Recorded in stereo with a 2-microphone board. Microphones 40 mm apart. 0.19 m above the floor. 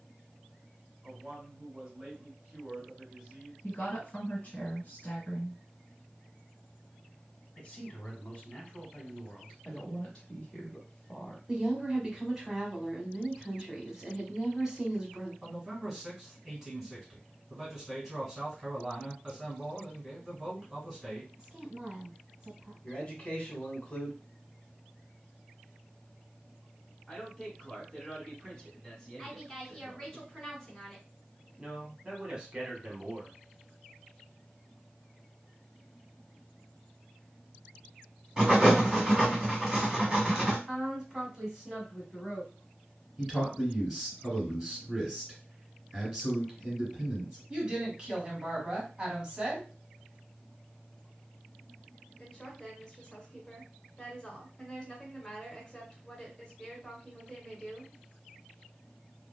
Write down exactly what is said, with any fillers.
of one who was lately cured of a disease. He got up from her chair, staggering. It seemed to her the most natural thing in the world. I don't want it to be here, but far. The younger had become a traveler in many countries and had never seen his brother. On November sixth, eighteen sixty, the legislature of South Carolina assembled and gave the vote of the state. Scant mile, said Pop. Your education will include... I don't think, Clark, that it ought to be printed. That's the end. I think I hear Rachel pronouncing on it. No, that would have scattered them more. Hans promptly snubbed with the rope. He taught the use of a loose wrist. Absolute independence. You didn't kill him, Barbara, Adams said. Good shot then, Mistress Housekeeper. That is all, and there's nothing the matter except what it is feared Don Quixote may do.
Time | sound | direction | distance
1.0 | a man speaking | 25° right (ahead or behind) | 1.7 m
3.6 | a woman speaking | 40° left (ahead or behind) | 1.4 m
7.6 | a man speaking | 30° left (ahead or behind) | 1.3 m
9.7 | a woman speaking | 20° left (ahead or behind) | 1.1 m
11.5 | a woman speaking | 15° right (ahead or behind) | 1.0 m
15.4 | a man speaking | 5° right (ahead or behind) | 1.7 m
21.4 | a woman speaking | 20° right (ahead or behind) | 1.5 m
22.8 | a man speaking | 30° left (ahead or behind) | 1.1 m
27.1 | a man speaking | 15° left (ahead or behind) | 1.7 m
29.2 | a woman speaking | 10° left (ahead or behind) | 1.8 m
31.6 | a man speaking | 25° right (ahead or behind) | 1.0 m
38.4 | writing | 10° right (ahead or behind) | 1.8 m
40.7 | a woman speaking | 15° right (ahead or behind) | 1.6 m
43.2 | a man speaking | centre (ahead or behind) | 1.5 m
47.5 | a woman speaking | 25° right (ahead or behind) | 1.4 m
52.2 | a woman speaking | 15° left (ahead or behind) | 1.5 m